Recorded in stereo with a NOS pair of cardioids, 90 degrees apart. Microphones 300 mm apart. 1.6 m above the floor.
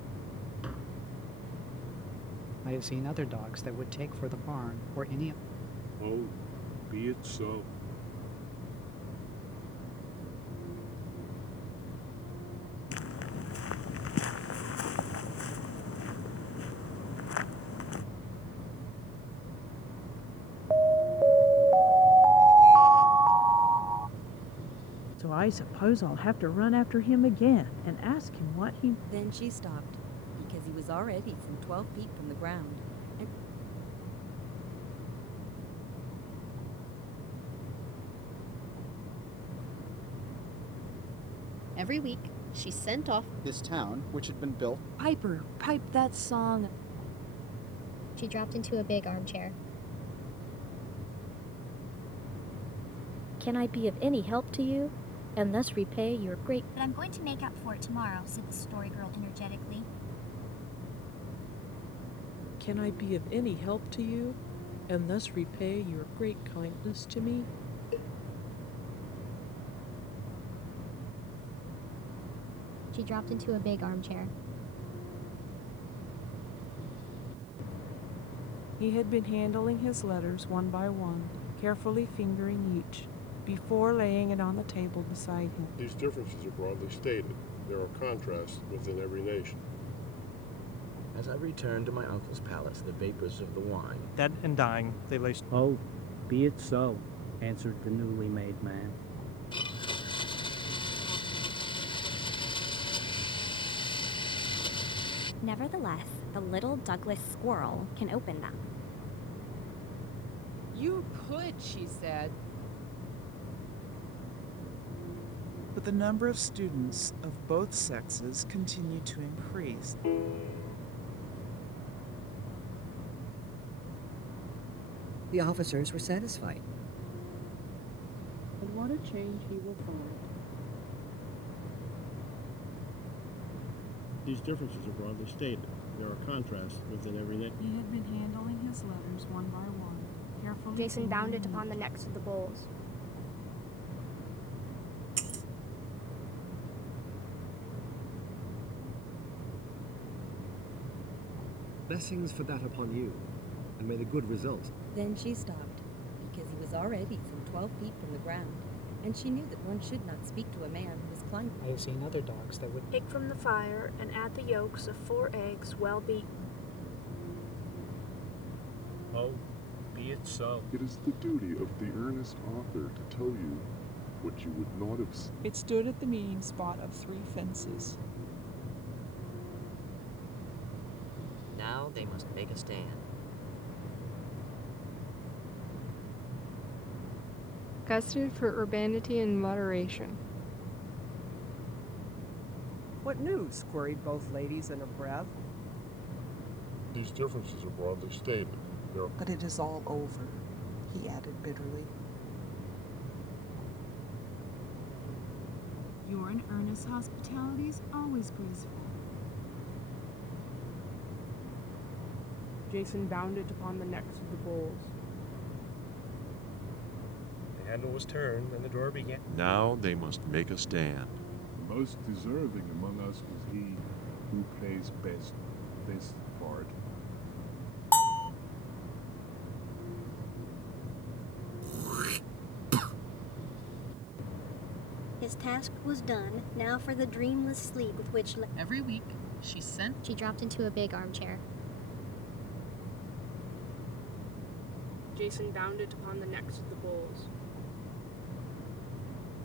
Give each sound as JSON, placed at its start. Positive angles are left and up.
{"t": 0.6, "sound": "tapping", "azimuth_deg": -5}
{"t": 2.6, "sound": "a man speaking", "azimuth_deg": -5}
{"t": 6.0, "sound": "a man speaking", "azimuth_deg": -45}
{"t": 12.9, "sound": "footsteps", "azimuth_deg": 50}
{"t": 20.7, "sound": "an alarm", "azimuth_deg": -10}
{"t": 25.2, "sound": "a woman speaking", "azimuth_deg": 55}
{"t": 29.1, "sound": "a woman speaking", "azimuth_deg": -70}
{"t": 41.8, "sound": "a woman speaking", "azimuth_deg": -25}
{"t": 43.4, "sound": "a man speaking", "azimuth_deg": -15}
{"t": 45.0, "sound": "a woman speaking", "azimuth_deg": -50}
{"t": 48.2, "sound": "a woman speaking", "azimuth_deg": 25}
{"t": 53.4, "sound": "a woman speaking", "azimuth_deg": -5}
{"t": 56.8, "sound": "a woman speaking", "azimuth_deg": 55}
{"t": 62.6, "sound": "a woman speaking", "azimuth_deg": 35}
{"t": 67.9, "sound": "a cowbell", "azimuth_deg": 55}
{"t": 72.9, "sound": "a woman speaking", "azimuth_deg": -70}
{"t": 78.8, "sound": "a woman speaking", "azimuth_deg": 65}
{"t": 85.8, "sound": "a man speaking", "azimuth_deg": 30}
{"t": 91.1, "sound": "a man speaking", "azimuth_deg": -60}
{"t": 94.2, "sound": "a man speaking", "azimuth_deg": 65}
{"t": 95.5, "sound": "a man speaking", "azimuth_deg": -45}
{"t": 99.5, "sound": "a blender", "azimuth_deg": 15}
{"t": 105.4, "sound": "a woman speaking", "azimuth_deg": 40}
{"t": 110.7, "sound": "a woman speaking", "azimuth_deg": -65}
{"t": 115.8, "sound": "a woman speaking", "azimuth_deg": -40}
{"t": 120.0, "sound": "a piano", "azimuth_deg": 65}
{"t": 125.3, "sound": "a man speaking", "azimuth_deg": -30}
{"t": 128.6, "sound": "a woman speaking", "azimuth_deg": -40}
{"t": 134.3, "sound": "a man speaking", "azimuth_deg": 25}
{"t": 137.6, "sound": "a woman speaking", "azimuth_deg": 55}
{"t": 140.8, "sound": "a woman speaking", "azimuth_deg": -10}
{"t": 145.2, "sound": "breaking glass", "azimuth_deg": -55}
{"t": 151.9, "sound": "a man speaking", "azimuth_deg": -30}
{"t": 154.9, "sound": "a woman speaking", "azimuth_deg": -30}
{"t": 161.6, "sound": "a man speaking", "azimuth_deg": 20}
{"t": 162.9, "sound": "a woman speaking", "azimuth_deg": 55}
{"t": 169.1, "sound": "a man speaking", "azimuth_deg": -50}
{"t": 170.7, "sound": "a man speaking", "azimuth_deg": 0}
{"t": 175.4, "sound": "a woman speaking", "azimuth_deg": -20}
{"t": 181.5, "sound": "a man speaking", "azimuth_deg": -65}
{"t": 187.9, "sound": "a woman speaking", "azimuth_deg": 5}
{"t": 193.1, "sound": "a woman speaking", "azimuth_deg": -10}
{"t": 196.9, "sound": "a man speaking", "azimuth_deg": -20}
{"t": 199.2, "sound": "a woman speaking", "azimuth_deg": -10}
{"t": 206.1, "sound": "a woman speaking", "azimuth_deg": 55}
{"t": 212.7, "sound": "a woman speaking", "azimuth_deg": 10}
{"t": 217.5, "sound": "a man speaking", "azimuth_deg": 40}
{"t": 219.3, "sound": "a man speaking", "azimuth_deg": -55}
{"t": 221.6, "sound": "a man speaking", "azimuth_deg": -65}
{"t": 227.9, "sound": "a bell", "azimuth_deg": 5}
{"t": 231.6, "sound": "throat clearing", "azimuth_deg": -50}
{"t": 235.2, "sound": "a woman speaking", "azimuth_deg": 60}
{"t": 238.6, "sound": "a woman speaking", "azimuth_deg": -50}
{"t": 240.0, "sound": "a woman speaking", "azimuth_deg": -45}
{"t": 245.2, "sound": "a woman speaking", "azimuth_deg": -45}